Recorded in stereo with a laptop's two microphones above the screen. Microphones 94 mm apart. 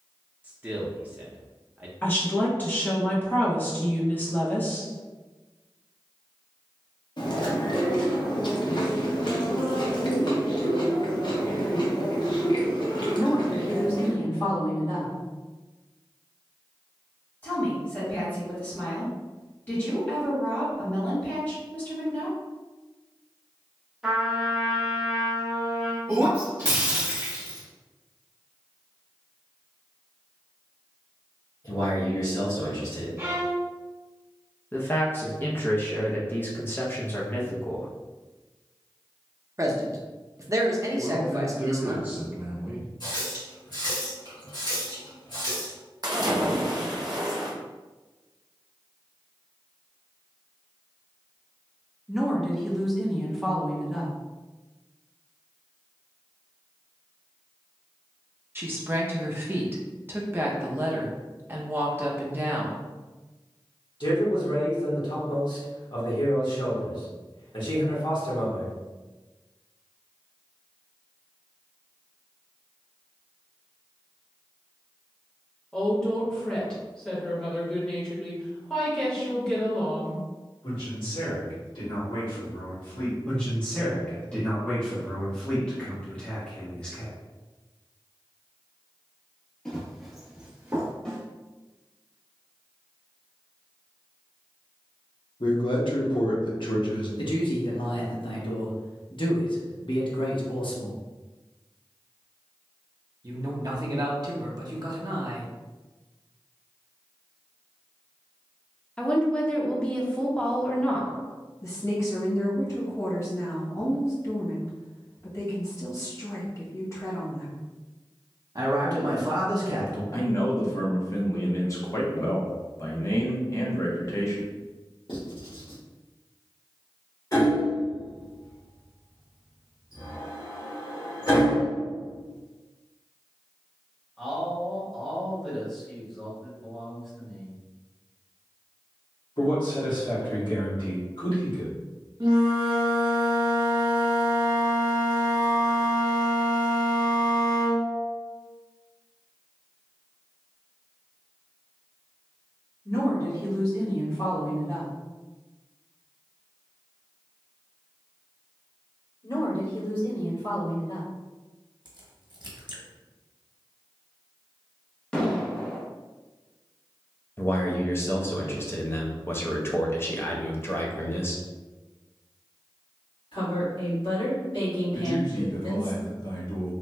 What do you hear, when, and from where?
0.4 s a man speaking: 20° right (ahead or behind), 0.5 m
2.0 s a woman speaking: 20° left (ahead or behind), 0.7 m
7.2 s chewing: 55° left (ahead or behind), 0.7 m
13.1 s a woman speaking: 60° left (ahead or behind), 1.6 m
17.4 s a woman speaking: 20° left (ahead or behind), 1.3 m
24.0 s a trumpet: 5° right (ahead or behind), 0.9 m
26.1 s breaking glass: 25° right (ahead or behind), 1.0 m
31.6 s a man speaking: 45° left (ahead or behind), 1.6 m
33.2 s a violin: 25° right (ahead or behind), 0.7 m
34.7 s a man speaking: 25° left (ahead or behind), 0.6 m
39.6 s a man speaking: 35° right (ahead or behind), 0.6 m
41.0 s a man speaking: 20° right (ahead or behind), 0.6 m
43.0 s a running tap: 55° left (ahead or behind), 1.4 m
46.0 s a splash: 45° right (ahead or behind), 0.7 m
52.1 s a woman speaking: centre (ahead or behind), 0.5 m
58.5 s a woman speaking: 25° right (ahead or behind), 0.6 m
64.0 s a man speaking: 60° left (ahead or behind), 1.2 m
75.7 s a woman speaking: 10° left (ahead or behind), 1.0 m
80.6 s a man speaking: 80° left, 1.7 m
83.2 s a man speaking: 15° left (ahead or behind), 0.9 m
89.7 s running footsteps: 10° left (ahead or behind), 0.9 m; by 90.9 s 25° right (ahead or behind), 0.9 m
91.0 s a snare drum: 10° left (ahead or behind), 1.1 m
95.4 s a man speaking: 65° left (ahead or behind), 0.8 m
97.2 s a man speaking: 65° left (ahead or behind), 0.8 m
103.2 s a man speaking: 50° right (ahead or behind), 0.7 m
109.0 s a woman speaking: 10° left (ahead or behind), 0.7 m
111.6 s a woman speaking: 35° left (ahead or behind), 1.3 m
118.5 s a man speaking: 45° right (ahead or behind), 0.9 m
120.1 s a man speaking: 35° left (ahead or behind), 0.7 m
125.1 s writing: 75° left (ahead or behind), 1.5 m
127.3 s hammering: 45° left (ahead or behind), 1.2 m
134.2 s a man speaking: 5° left (ahead or behind), 1.0 m
139.4 s a man speaking: 60° left (ahead or behind), 1.7 m
142.2 s a flute: 50° right (ahead or behind), 0.8 m
152.8 s a woman speaking: 40° left (ahead or behind), 1.4 m
159.2 s a woman speaking: 70° left (ahead or behind), 2.0 m
161.8 s a crack: 55° right (ahead or behind), 0.8 m
165.1 s an explosion: 10° left (ahead or behind), 0.7 m
167.4 s a man speaking: 25° left (ahead or behind), 0.7 m
173.3 s a woman speaking: 70° left (ahead or behind), 1.8 m
174.9 s a man speaking: 50° left (ahead or behind), 1.0 m